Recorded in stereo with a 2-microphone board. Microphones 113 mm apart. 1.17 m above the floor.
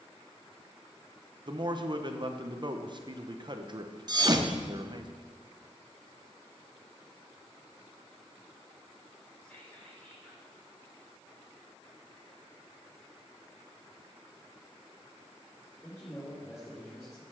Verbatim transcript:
The Moors who had been left in the boat were speedily cut adrift. They remained.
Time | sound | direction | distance
1.5 | a man speaking | 40° right (ahead or behind) | 0.9 m
4.1 | a thud | 40° right (ahead or behind) | 0.7 m
9.4 | whispering | 15° left (ahead or behind) | 4 m
15.8 | a man speaking | 30° left (ahead or behind) | 4 m